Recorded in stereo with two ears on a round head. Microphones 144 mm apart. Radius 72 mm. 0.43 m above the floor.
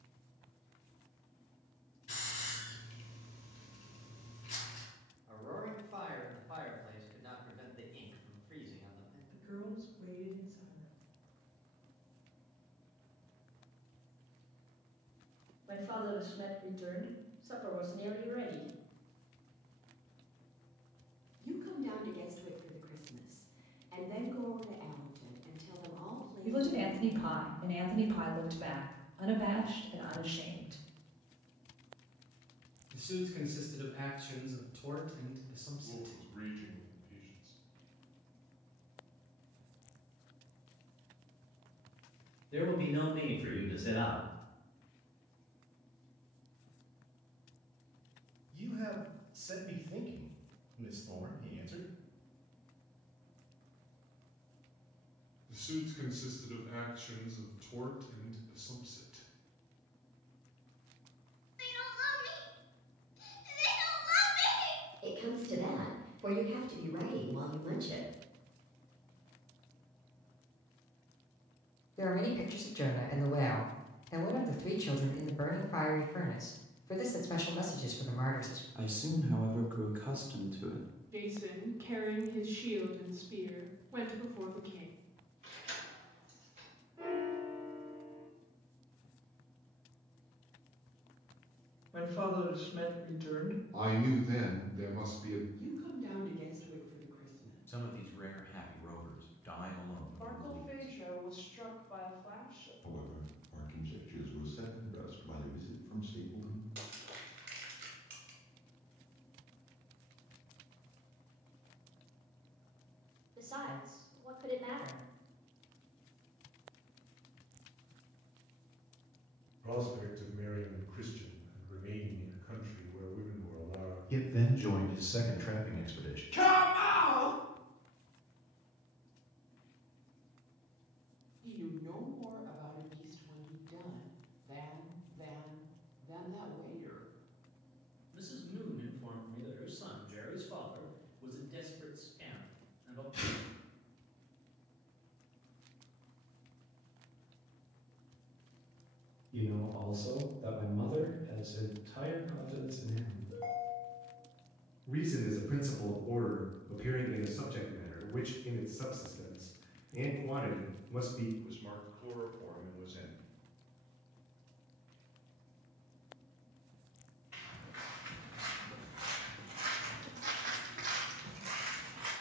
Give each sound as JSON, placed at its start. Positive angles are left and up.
{"t": 2.1, "sound": "a hiss", "side_deg": 40, "distance_m": 1.5}
{"t": 5.3, "sound": "a man speaking", "side_deg": -35, "distance_m": 1.6}
{"t": 9.3, "sound": "a woman speaking", "side_deg": -65, "distance_m": 2.0}
{"t": 15.7, "sound": "a woman speaking", "side_deg": -25, "distance_m": 1.4}
{"t": 21.4, "sound": "a woman speaking", "side_deg": -20, "distance_m": 1.1}
{"t": 26.4, "sound": "a woman speaking", "side_deg": -45, "distance_m": 1.2}
{"t": 32.9, "sound": "a man speaking", "side_deg": -10, "distance_m": 1.0}
{"t": 35.8, "sound": "a man speaking", "side_deg": -10, "distance_m": 2.0}
{"t": 42.5, "sound": "a man speaking", "side_deg": 40, "distance_m": 1.0}
{"t": 48.5, "sound": "a man speaking", "side_deg": -45, "distance_m": 1.6}
{"t": 55.5, "sound": "a man speaking", "side_deg": -5, "distance_m": 0.9}
{"t": 61.6, "sound": "crying", "side_deg": 70, "distance_m": 1.1}
{"t": 65.0, "sound": "a woman speaking", "side_deg": -30, "distance_m": 1.1}
{"t": 72.0, "sound": "a man speaking", "side_deg": 20, "distance_m": 0.8}
{"t": 78.8, "sound": "a man speaking", "side_deg": -10, "distance_m": 0.8}
{"t": 81.1, "sound": "a woman speaking", "side_deg": -15, "distance_m": 0.9}
{"t": 85.4, "sound": "keys jangling", "side_deg": -50, "distance_m": 2.0}
{"t": 87.0, "sound": "a piano", "side_deg": -20, "distance_m": 1.1}
{"t": 91.9, "sound": "a woman speaking", "side_deg": 0, "distance_m": 1.4}
{"t": 93.7, "sound": "a man speaking", "side_deg": -25, "distance_m": 0.9}
{"t": 95.5, "sound": "a woman speaking", "side_deg": -20, "distance_m": 1.7}
{"t": 97.7, "sound": "a man speaking", "side_deg": 15, "distance_m": 0.7}
{"t": 100.1, "sound": "a woman speaking", "side_deg": 5, "distance_m": 1.7}
{"t": 102.8, "sound": "a man speaking", "side_deg": 20, "distance_m": 1.3}
{"t": 106.8, "sound": "crushing", "side_deg": -70, "distance_m": 1.4}
{"t": 113.4, "sound": "a woman speaking", "side_deg": -30, "distance_m": 0.9}
{"t": 119.6, "sound": "a man speaking", "side_deg": -55, "distance_m": 2.0}
{"t": 124.1, "sound": "a man speaking", "side_deg": 15, "distance_m": 0.7}
{"t": 126.3, "sound": "a shout", "side_deg": 35, "distance_m": 1.1}
{"t": 131.4, "sound": "a woman speaking", "side_deg": -25, "distance_m": 1.1}
{"t": 138.1, "sound": "a man speaking", "side_deg": -5, "distance_m": 1.9}
{"t": 143.1, "sound": "a whoosh", "side_deg": 35, "distance_m": 1.4}
{"t": 149.3, "sound": "a man speaking", "side_deg": -40, "distance_m": 1.8}
{"t": 153.3, "sound": "a ringtone", "side_deg": 10, "distance_m": 1.4}
{"t": 154.9, "sound": "a man speaking", "side_deg": 10, "distance_m": 1.3}
{"t": 161.4, "sound": "a man speaking", "side_deg": -30, "distance_m": 1.2}
{"t": 167.3, "sound": "footsteps", "side_deg": -10, "distance_m": 2.0}